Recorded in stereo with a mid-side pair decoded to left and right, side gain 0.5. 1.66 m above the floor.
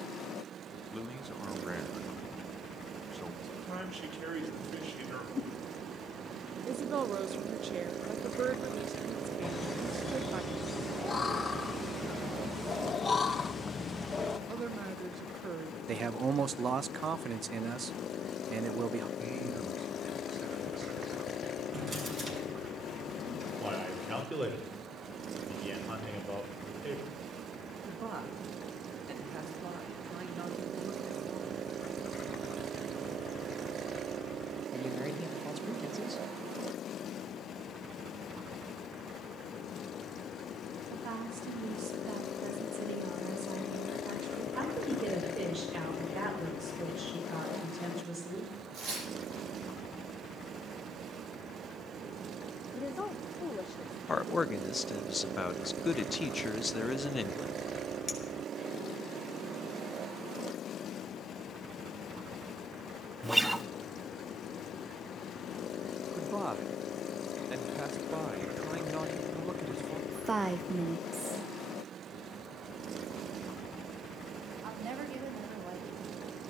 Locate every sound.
0.9 s a man speaking: 10° right, 1.5 m
3.4 s a man speaking: 50° right, 3.5 m
5.3 s a whoosh: 25° left, 1.2 m
6.7 s a woman speaking: 50° right, 0.6 m
9.4 s laughter: 20° left, 1.5 m
14.5 s a woman speaking: 45° right, 1.5 m
15.9 s a man speaking: 45° right, 0.6 m
19.2 s a man speaking: 35° right, 7.5 m
21.7 s a drawer: 35° right, 7.5 m
23.6 s a man speaking: 25° right, 5 m
27.8 s a man speaking: 55° right, 3 m
34.7 s a man speaking: 25° right, 1.6 m
40.9 s a woman speaking: 70° right, 3 m
44.5 s a woman speaking: 45° right, 6 m
48.7 s tearing paper: 70° right, 8 m
52.8 s a woman speaking: 25° left, 0.8 m
54.1 s a man speaking: 25° left, 0.6 m
58.1 s a clink: 30° left, 4.5 m
63.2 s a guitar: 5° right, 0.6 m
66.1 s a man speaking: 5° right, 1.0 m
70.1 s a woman speaking: 30° right, 0.7 m
74.6 s a woman speaking: 70° right, 1.9 m